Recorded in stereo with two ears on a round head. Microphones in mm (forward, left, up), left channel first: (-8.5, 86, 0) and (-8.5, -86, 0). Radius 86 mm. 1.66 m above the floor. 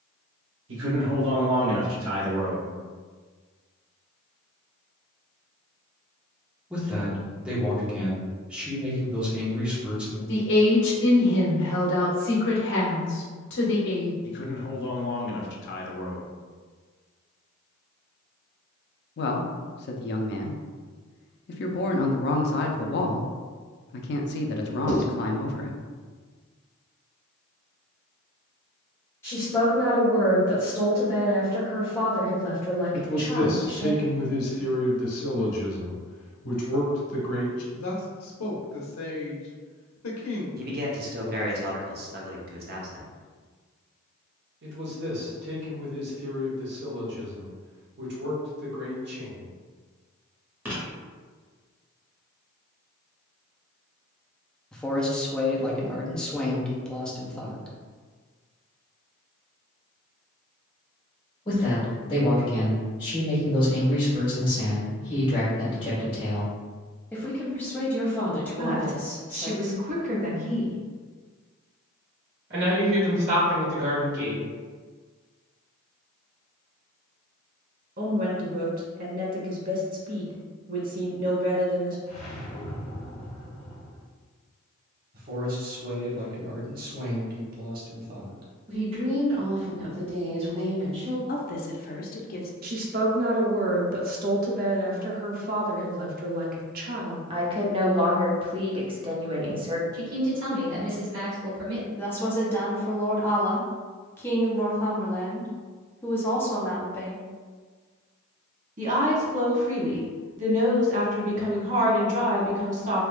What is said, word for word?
He couldn't hold on long enough to tie the rope. With that, they walked again, she making those angry spurts of "The age in him held out secret hands to the age." He couldn't hold on long enough to tie the rope. "Well," said the young man, "if you're born on the wrong side of the wall, I can't see that it's wrong to climb over it." She spoke not a word, but stole to bed after her father had left her like a child. It was this, taken with his theory of the syllogism, which worked the great "Thus spoke the sage, the king." He began to stow various articles snugly into his knapsack. It was this, taken with his theory of the syllogism, which worked the great chain. The forest swayed like an ardent swain, lost in thought. With that, they walked again, she making those angry spurts in the sand, he dragging that dejected tail. "If we can persuade your father to all this," she was quicker than he. And now you hear them stopping at the garden gate. On went the boat at Netteke's best speed, which seemed no better than a... The forest swayed like an ardent swain, deep lost in thought. He dreamed often of the days when they were children. Of this at first it gives... She spoke not a word, but stole to bed after her father had left her like a child. I could no longer plead extenuating circ... She came to tell me that Missus Max will permit... Thus was it done for Lord Alla, King of Northumberland, who was also a mountebank. The eyes flow freely, the nose after becoming hard and dry becomes soft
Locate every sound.
0.7 s a man speaking: 70° right (ahead or behind), 0.9 m
6.7 s a man speaking: 5° right (ahead or behind), 1.2 m
10.3 s a woman speaking: 65° left (ahead or behind), 1.3 m
14.2 s a man speaking: 60° left (ahead or behind), 0.7 m
19.2 s a man speaking: 55° left (ahead or behind), 0.5 m
24.9 s writing: 35° right (ahead or behind), 1.7 m
29.2 s a woman speaking: 15° left (ahead or behind), 1.3 m
32.9 s a man speaking: 80° left, 1.4 m
37.7 s a woman speaking: 75° left (ahead or behind), 1.0 m
40.6 s a man speaking: 50° right (ahead or behind), 0.8 m
44.6 s a man speaking: 60° right (ahead or behind), 1.3 m
50.6 s writing: 10° right (ahead or behind), 1.1 m
54.7 s a man speaking: 5° left (ahead or behind), 0.6 m
61.5 s a man speaking: 30° left (ahead or behind), 1.7 m
67.1 s a woman speaking: 5° left (ahead or behind), 0.7 m
68.6 s a woman speaking: 35° right (ahead or behind), 0.8 m
72.5 s a woman speaking: 55° right (ahead or behind), 2.0 m
78.0 s a woman speaking: 45° right (ahead or behind), 1.1 m
82.1 s a whoosh: 35° left (ahead or behind), 1.1 m
85.1 s a man speaking: 45° right (ahead or behind), 1.0 m
88.7 s a woman speaking: 30° right (ahead or behind), 1.1 m
91.3 s a woman speaking: 45° left (ahead or behind), 0.6 m
92.6 s a woman speaking: 45° right (ahead or behind), 0.5 m
97.3 s a woman speaking: 25° right (ahead or behind), 0.9 m
99.9 s a woman speaking: 60° right (ahead or behind), 1.1 m
102.0 s a woman speaking: 10° left (ahead or behind), 0.7 m
108.8 s a woman speaking: 35° right (ahead or behind), 1.0 m